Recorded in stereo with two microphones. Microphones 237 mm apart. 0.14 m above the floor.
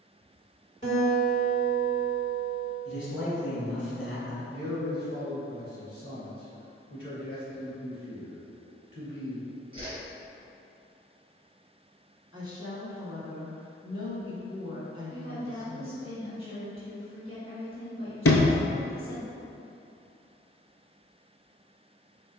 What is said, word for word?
It is likely enough that The other is followed by some sonnets, which are destined, we fear, to be I shall, however, know before I You have have doubtless dismissed. been adjured to forget everything but your sister, the Senate.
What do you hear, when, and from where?
0.8 s a guitar: 30° left (ahead or behind), 1.6 m
2.9 s a man speaking: 5° right (ahead or behind), 2.0 m
4.5 s a man speaking: 25° left (ahead or behind), 2.0 m
9.7 s a whoosh: 25° right (ahead or behind), 1.9 m
12.3 s a woman speaking: 20° right (ahead or behind), 1.0 m
15.1 s a woman speaking: 25° left (ahead or behind), 1.8 m
18.2 s a sliding door: 70° left (ahead or behind), 0.5 m